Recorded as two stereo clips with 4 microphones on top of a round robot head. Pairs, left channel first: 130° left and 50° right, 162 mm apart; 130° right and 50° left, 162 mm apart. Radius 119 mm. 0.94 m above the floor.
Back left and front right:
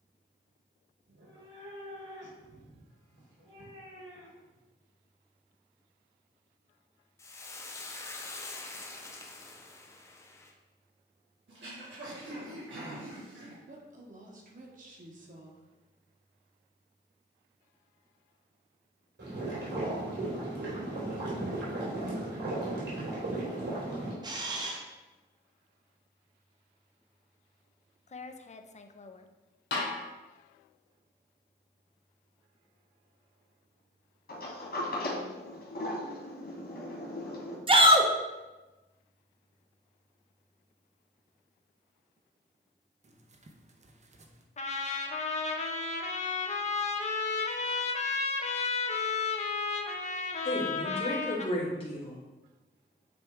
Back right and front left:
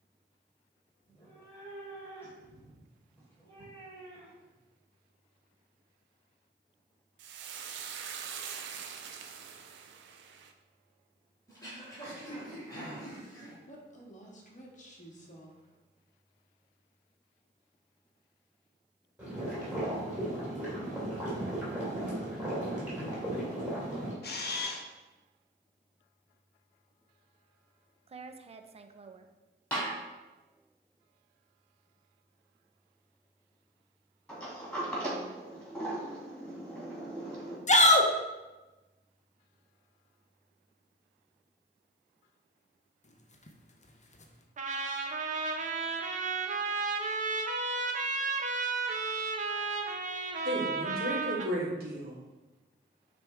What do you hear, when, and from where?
1.0 s a cat meowing: 55° right, 2.5 m
7.2 s frying: 55° left, 0.6 m
11.5 s throat clearing: 60° right, 3.5 m
13.7 s a woman speaking: 90° right, 1.6 m
19.2 s boiling: 35° right, 3 m
24.2 s a camera shutter: 115° right, 0.9 m
28.1 s a woman speaking: 95° left, 0.7 m
29.7 s a snare drum: 150° left, 1.8 m
34.3 s a sliding door: 145° left, 2 m
37.7 s a shout: 100° right, 1.1 m
43.0 s writing: 90° right, 0.8 m
44.6 s a trumpet: 90° left, 0.9 m
50.5 s a woman speaking: 75° left, 2.5 m